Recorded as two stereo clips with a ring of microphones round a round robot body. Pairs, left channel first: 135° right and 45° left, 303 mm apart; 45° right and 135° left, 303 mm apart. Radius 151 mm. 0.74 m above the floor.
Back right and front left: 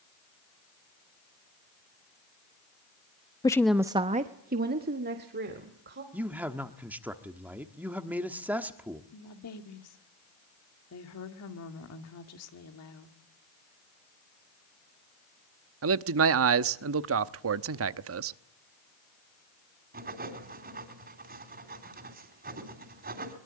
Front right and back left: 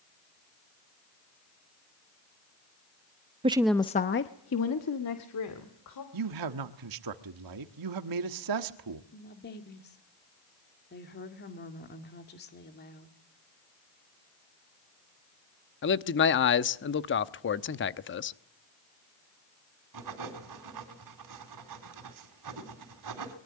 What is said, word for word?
Pushing them aside, he went into the next room. Call You have not constructed life, you have made a cesspool. My babies. They heard her murmur unconsciously aloud. I lifted my eyes and looked off toward Saint Agatha's.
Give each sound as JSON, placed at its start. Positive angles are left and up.
{"t": 3.4, "sound": "a woman speaking", "azimuth_deg": 170, "distance_m": 0.7}
{"t": 6.1, "sound": "a man speaking", "azimuth_deg": 130, "distance_m": 1.4}
{"t": 9.1, "sound": "a woman speaking", "azimuth_deg": -100, "distance_m": 2.5}
{"t": 15.8, "sound": "a man speaking", "azimuth_deg": 5, "distance_m": 0.9}
{"t": 19.9, "sound": "writing", "azimuth_deg": 105, "distance_m": 3.0}